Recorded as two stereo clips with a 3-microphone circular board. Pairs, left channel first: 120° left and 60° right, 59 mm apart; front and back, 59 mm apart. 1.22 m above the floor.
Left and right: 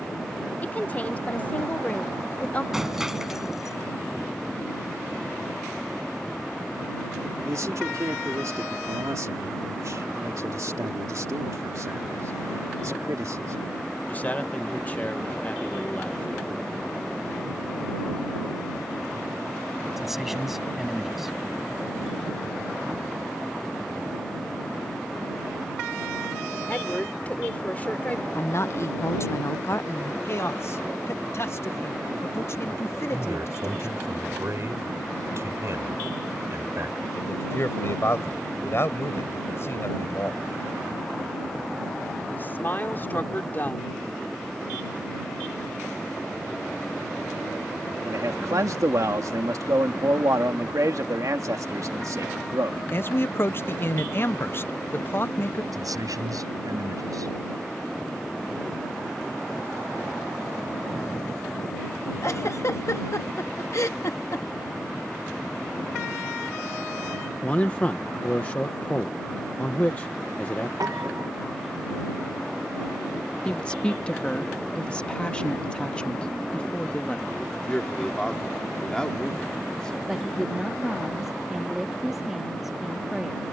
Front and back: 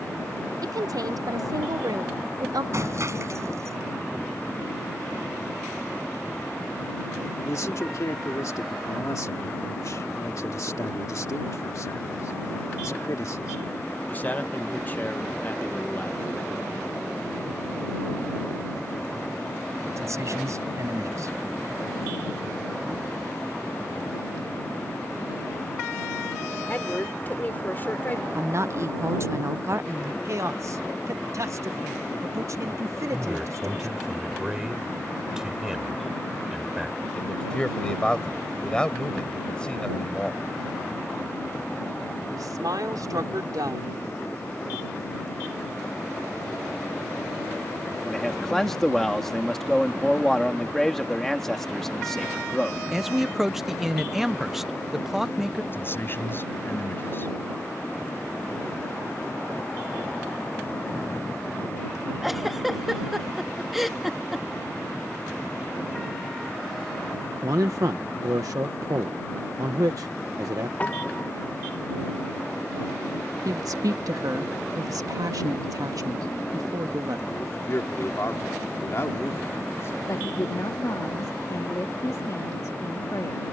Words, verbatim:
It contained but a single room, with only The essential characteristic of philosophy which makes it a study distinct from science is criticism. You sat up in your chair with a happy little laugh. Sensations and images. Edward took me for a short drive. I'm not equal to an old partner. Chaos, catastrophe, approaching infinity. We are pointed from the grave to him and back. He looked fearfully about them. Without moving, he could see Heavenly Mall. A smile struck her dumb. When they have cleansed the wells, they must go and pour water on the graves of their ancestors in the sacred grove. As we approach the inn at Amherst, the clockmaker... Sensations and images. One in front bore a short pole, on which, as it happened, he would speak to her of his passionate attachment before they left. Fearfully about him, without moving. But he did not rise and lift his hands in prayer.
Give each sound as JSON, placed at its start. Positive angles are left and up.
{"t": 0.6, "sound": "a woman speaking", "azimuth_deg": -175}
{"t": 2.7, "sound": "breaking glass", "azimuth_deg": -140}
{"t": 7.5, "sound": "a man speaking", "azimuth_deg": -30}
{"t": 14.1, "sound": "a man speaking", "azimuth_deg": 60}
{"t": 20.0, "sound": "a man speaking", "azimuth_deg": -145}
{"t": 26.7, "sound": "a woman speaking", "azimuth_deg": 60}
{"t": 28.3, "sound": "a woman speaking", "azimuth_deg": 155}
{"t": 30.2, "sound": "a man speaking", "azimuth_deg": 160}
{"t": 33.1, "sound": "a man speaking", "azimuth_deg": -100}
{"t": 37.2, "sound": "a man speaking", "azimuth_deg": 75}
{"t": 42.3, "sound": "a woman speaking", "azimuth_deg": 180}
{"t": 48.1, "sound": "a man speaking", "azimuth_deg": -85}
{"t": 52.9, "sound": "a man speaking", "azimuth_deg": 100}
{"t": 55.7, "sound": "a man speaking", "azimuth_deg": -50}
{"t": 62.2, "sound": "a giggle", "azimuth_deg": 95}
{"t": 67.4, "sound": "a man speaking", "azimuth_deg": -175}
{"t": 70.8, "sound": "a piano", "azimuth_deg": -60}
{"t": 73.5, "sound": "a woman speaking", "azimuth_deg": -165}
{"t": 77.3, "sound": "a man speaking", "azimuth_deg": 45}
{"t": 80.0, "sound": "a woman speaking", "azimuth_deg": 25}